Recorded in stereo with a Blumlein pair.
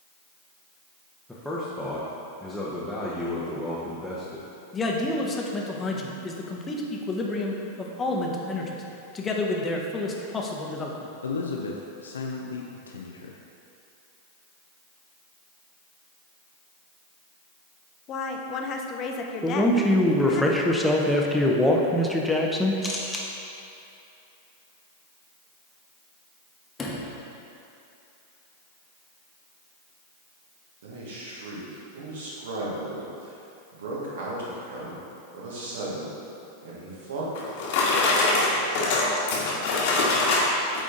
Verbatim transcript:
The first thought is of the value of the wealth invested. The ideal of such mental hygiene is the complete equilibrium of all mental energies, together with their fullest possible development. Elizabeth silently continued her. Why, one has to raise up your well, debt. Won't you refresh yourself after your walk, Mister Jackson? Then a shriek indescribable broke out of him of a sudden, and he flung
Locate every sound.
1.3 s a man speaking: straight ahead, 0.9 m
4.7 s a man speaking: 20° left, 0.9 m
11.2 s a man speaking: 70° left, 0.5 m
18.1 s a woman speaking: 30° left, 0.7 m
19.4 s a man speaking: straight ahead, 0.8 m
22.8 s a camera shutter: 5° left, 0.9 m
26.8 s a sliding door: 15° left, 1.1 m
30.8 s a man speaking: 60° right, 1.6 m
37.4 s a drawer: 50° left, 1.3 m